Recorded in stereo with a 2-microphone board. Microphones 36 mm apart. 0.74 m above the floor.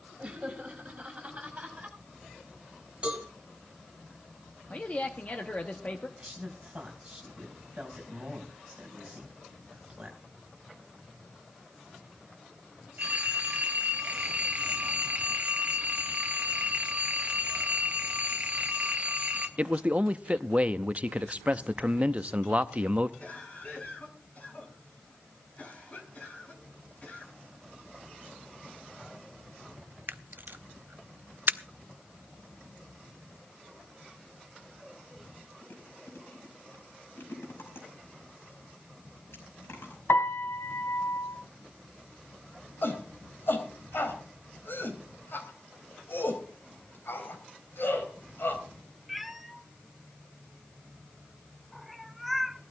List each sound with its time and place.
0.2 s laughter: 30° right (ahead or behind), 4.5 m; by 2.0 s 35° right (ahead or behind), 6 m
3.0 s a cowbell: 25° right (ahead or behind), 4 m
4.7 s a man speaking: 40° left (ahead or behind), 1.2 m
6.2 s a man speaking: 25° right (ahead or behind), 4.5 m
13.0 s a phone ringing: 45° right (ahead or behind), 1.4 m
19.6 s a man speaking: 35° right (ahead or behind), 0.6 m
23.2 s a cough: 35° left (ahead or behind), 7 m
30.1 s a camera shutter: 60° right (ahead or behind), 0.7 m
35.6 s chewing: 80° left, 5 m
40.1 s a piano: 90° left, 2.5 m
42.8 s a shout: 65° left (ahead or behind), 4 m
49.1 s a cat meowing: centre (ahead or behind), 0.8 m